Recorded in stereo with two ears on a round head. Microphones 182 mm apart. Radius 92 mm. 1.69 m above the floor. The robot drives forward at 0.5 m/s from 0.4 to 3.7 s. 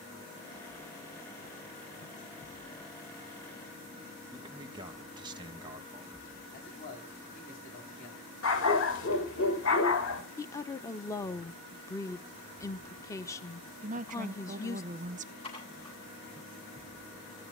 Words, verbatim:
Who can we gun to stand guard for her? As it was, he just did all together. He uttered a low, grieved imprecation. You might try his wounds.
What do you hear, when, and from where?
4.3 s a man speaking: 25° right (ahead or behind), 3 m
6.5 s a man speaking: 45° left (ahead or behind), 5 m
8.4 s a dog barking: 65° left (ahead or behind), 3 m
10.4 s a woman speaking: 15° left (ahead or behind), 0.9 m
13.8 s a woman speaking: 40° right (ahead or behind), 0.8 m
15.4 s dishes clattering: 35° left (ahead or behind), 8 m